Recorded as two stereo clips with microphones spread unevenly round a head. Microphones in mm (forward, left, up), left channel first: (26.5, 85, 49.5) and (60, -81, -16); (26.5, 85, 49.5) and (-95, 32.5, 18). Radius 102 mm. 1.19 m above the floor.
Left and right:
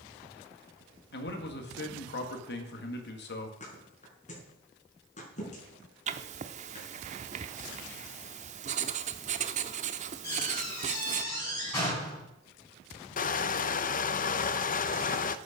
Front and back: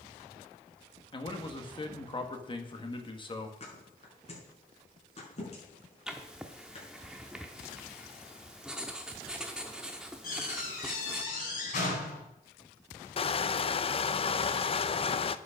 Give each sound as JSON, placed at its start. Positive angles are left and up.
{"t": 1.1, "sound": "a man speaking", "azimuth_deg": 80, "distance_m": 2.0}
{"t": 3.6, "sound": "a thud", "azimuth_deg": 60, "distance_m": 6.0}
{"t": 6.1, "sound": "writing", "azimuth_deg": -35, "distance_m": 0.7}
{"t": 10.2, "sound": "a door slam", "azimuth_deg": 35, "distance_m": 7.0}
{"t": 13.2, "sound": "crushing", "azimuth_deg": 65, "distance_m": 0.6}